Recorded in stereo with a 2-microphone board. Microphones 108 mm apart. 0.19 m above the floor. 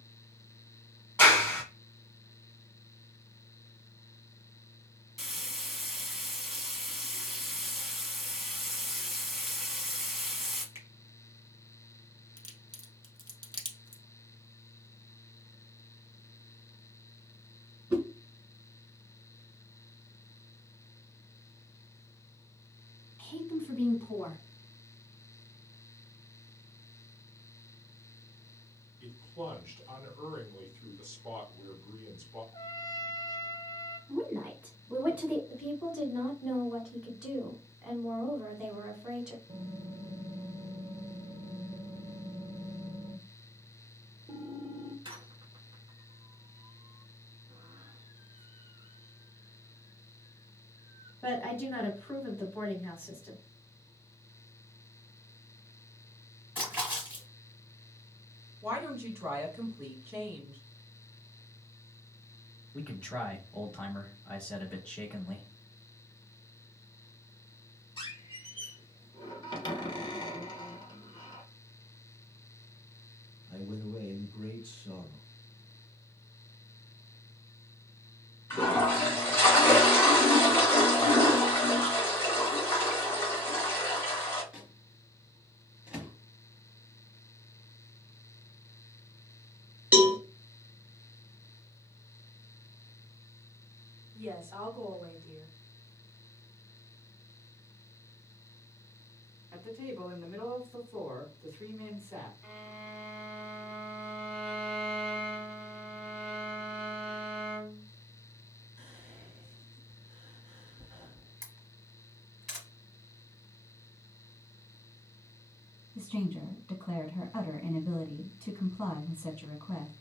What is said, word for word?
I hate them for being poor. It plunged unerringly through the spot where Grian's body. Moonlight. We went to the... The people did not know what he could do, and moreover, they were afraid to... But I do not approve of the boarding house system. Why don't you try a complete change? We can try, old-timer, I said a bit shakenly. I went away in great sorrow. Yes, I'll go away, dear. At the table in the middle of the floor, the three men sat. The stranger declared her utter inability to comply with such a request.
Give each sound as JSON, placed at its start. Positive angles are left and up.
{"t": 1.2, "sound": "a clap", "side_deg": 20, "distance_m": 1.4}
{"t": 5.2, "sound": "frying", "side_deg": 0, "distance_m": 0.7}
{"t": 10.8, "sound": "a finger snap", "side_deg": -25, "distance_m": 0.8}
{"t": 12.4, "sound": "a crack", "side_deg": -50, "distance_m": 0.8}
{"t": 17.9, "sound": "a whoosh", "side_deg": -15, "distance_m": 1.3}
{"t": 23.2, "sound": "a woman speaking", "side_deg": 20, "distance_m": 1.4}
{"t": 29.0, "sound": "a man speaking", "side_deg": -25, "distance_m": 1.6}
{"t": 32.5, "sound": "a trumpet", "side_deg": 45, "distance_m": 0.7}
{"t": 34.1, "sound": "a woman speaking", "side_deg": -10, "distance_m": 1.5}
{"t": 35.5, "sound": "a woman speaking", "side_deg": -5, "distance_m": 1.6}
{"t": 39.5, "sound": "typing on a keyboard", "side_deg": -55, "distance_m": 1.0}
{"t": 45.0, "sound": "a squeak", "side_deg": -45, "distance_m": 0.6}
{"t": 51.2, "sound": "a woman speaking", "side_deg": 20, "distance_m": 1.3}
{"t": 56.5, "sound": "a splash", "side_deg": -15, "distance_m": 1.6}
{"t": 58.6, "sound": "a woman speaking", "side_deg": -25, "distance_m": 1.3}
{"t": 62.7, "sound": "a man speaking", "side_deg": 10, "distance_m": 1.2}
{"t": 68.0, "sound": "a squeak", "side_deg": 50, "distance_m": 0.8}
{"t": 73.5, "sound": "a man speaking", "side_deg": 10, "distance_m": 1.1}
{"t": 78.5, "sound": "a toilet flushing", "side_deg": 20, "distance_m": 1.6}
{"t": 84.5, "sound": "a microwave", "side_deg": -10, "distance_m": 0.8}
{"t": 89.9, "sound": "a cowbell", "side_deg": -15, "distance_m": 0.8}
{"t": 94.1, "sound": "a woman speaking", "side_deg": -25, "distance_m": 1.5}
{"t": 99.5, "sound": "a man speaking", "side_deg": -25, "distance_m": 1.4}
{"t": 102.4, "sound": "a violin", "side_deg": -5, "distance_m": 0.9}
{"t": 108.8, "sound": "whispering", "side_deg": -5, "distance_m": 1.6}
{"t": 111.4, "sound": "a camera shutter", "side_deg": 5, "distance_m": 1.2}
{"t": 116.0, "sound": "a woman speaking", "side_deg": 15, "distance_m": 1.6}